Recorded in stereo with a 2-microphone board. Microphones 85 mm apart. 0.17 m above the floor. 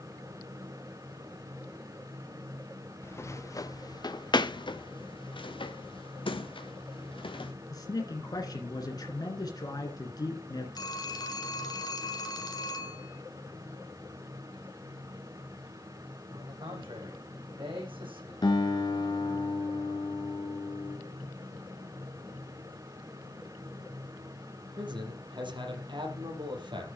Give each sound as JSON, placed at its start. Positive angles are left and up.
{"t": 3.0, "sound": "footsteps", "side_deg": 30, "distance_m": 1.1}
{"t": 7.7, "sound": "a man speaking", "side_deg": 50, "distance_m": 1.9}
{"t": 10.8, "sound": "a phone ringing", "side_deg": 50, "distance_m": 1.8}
{"t": 16.3, "sound": "a man speaking", "side_deg": -80, "distance_m": 7.5}
{"t": 18.4, "sound": "a guitar", "side_deg": 60, "distance_m": 3.0}
{"t": 24.8, "sound": "a man speaking", "side_deg": -65, "distance_m": 4.5}